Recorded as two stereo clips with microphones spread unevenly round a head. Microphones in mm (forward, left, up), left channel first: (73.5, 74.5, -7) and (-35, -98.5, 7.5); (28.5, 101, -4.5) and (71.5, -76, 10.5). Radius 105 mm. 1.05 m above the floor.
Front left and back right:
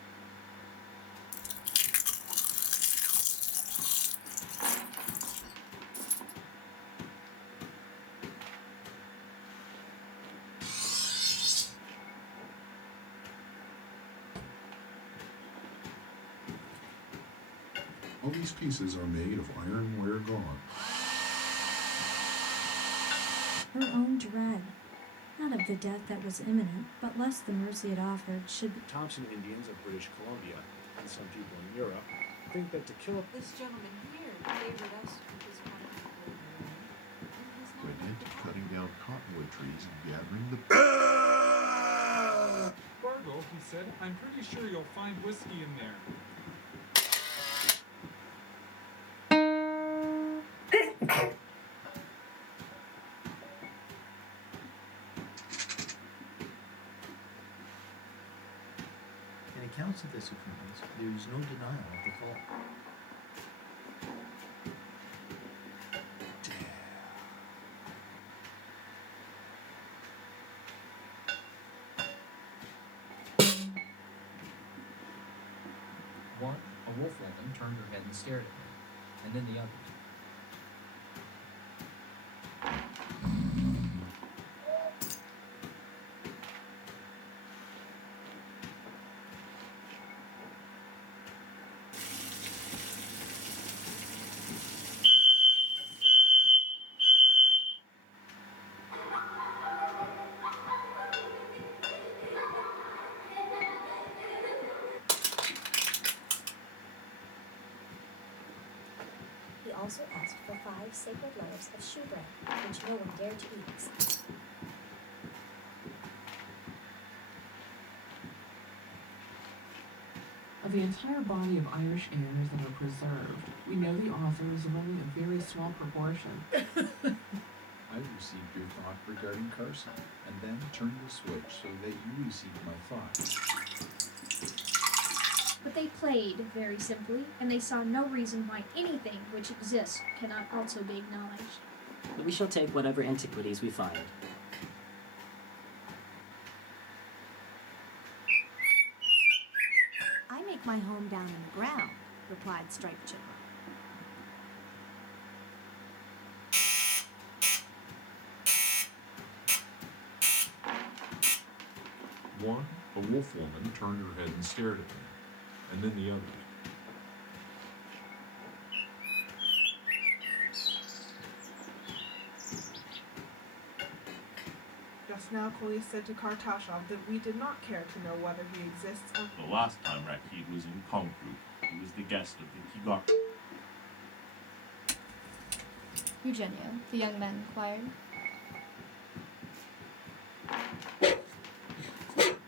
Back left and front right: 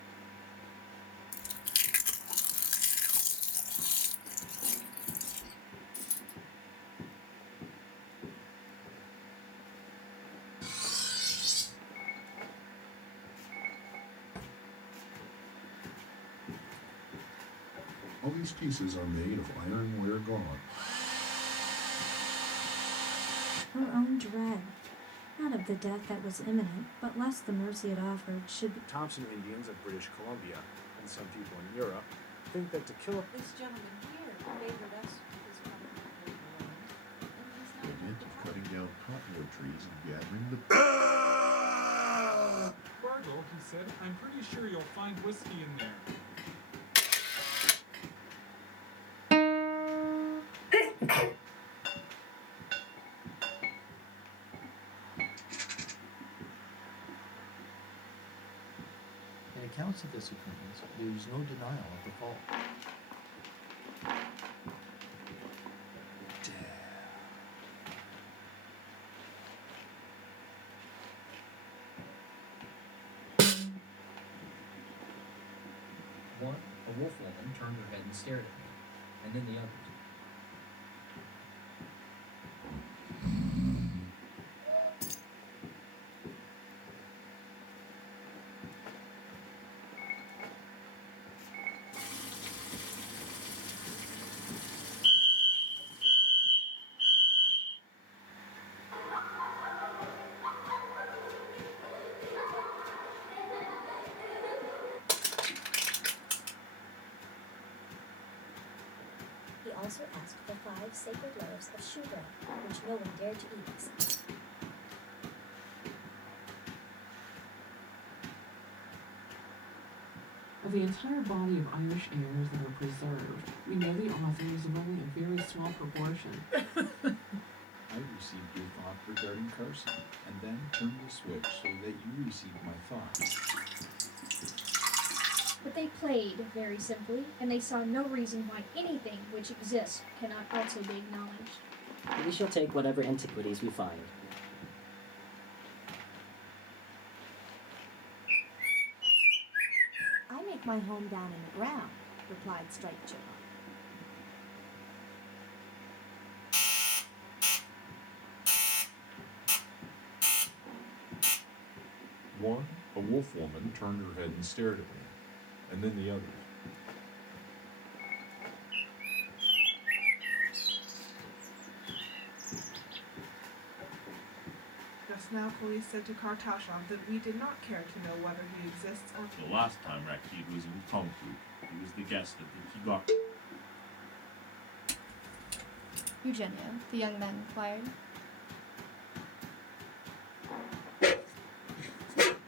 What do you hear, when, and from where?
1.3 s chewing: 65° left, 0.7 m
5.9 s a dropped coin: 160° left, 1.8 m
10.6 s cutlery clinking: 155° right, 2.5 m
14.3 s a drawer: 175° right, 0.7 m
18.2 s a man speaking: 140° right, 2.5 m
20.7 s a hair dryer: 110° right, 0.7 m
23.7 s a woman speaking: 170° right, 1.3 m
28.9 s a man speaking: 45° left, 0.8 m
33.3 s a woman speaking: 140° right, 3 m
37.8 s a man speaking: 125° right, 0.8 m
40.7 s a shout: 90° right, 1.5 m
43.0 s a man speaking: 85° right, 1.3 m
47.0 s a camera shutter: 130° left, 0.6 m
49.3 s a guitar: 35° right, 0.5 m
50.7 s a sneeze: 135° left, 0.8 m
55.4 s a rattle: 125° right, 1.1 m
59.5 s a man speaking: 40° left, 1.0 m
66.4 s whispering: 70° left, 1.0 m
73.4 s a snare drum: 60° right, 0.9 m
76.3 s a man speaking: 125° right, 2 m
82.6 s snoring: 90° right, 1.1 m
85.0 s keys jangling: 45° left, 0.9 m
91.9 s boiling: 175° left, 0.9 m
95.0 s a fire alarm: 170° right, 1.7 m
98.9 s laughter: 145° right, 1.3 m
105.1 s crushing: 160° right, 2.5 m
109.6 s a woman speaking: 145° right, 2.5 m
114.0 s keys jangling: 105° right, 0.7 m
120.6 s a woman speaking: 130° right, 1.9 m
126.5 s a giggle: 170° right, 0.9 m
127.9 s a man speaking: 145° right, 2 m
133.1 s dripping: 120° right, 1.1 m
135.6 s a woman speaking: 145° right, 1.4 m
142.2 s a man speaking: 150° right, 1.5 m
148.3 s a bird: straight behind, 1.0 m
150.3 s a woman speaking: 145° right, 0.7 m
156.5 s a doorbell: 175° left, 1.9 m
162.3 s a man speaking: 160° right, 1.9 m
168.7 s a bird: 10° left, 0.6 m
175.1 s a woman speaking: 80° right, 1.5 m
179.4 s a man speaking: 150° left, 1.3 m
183.1 s a cowbell: 110° right, 0.9 m
184.9 s a camera shutter: 145° right, 1.9 m
186.2 s a woman speaking: 90° right, 0.7 m
191.0 s a dog barking: 115° left, 0.5 m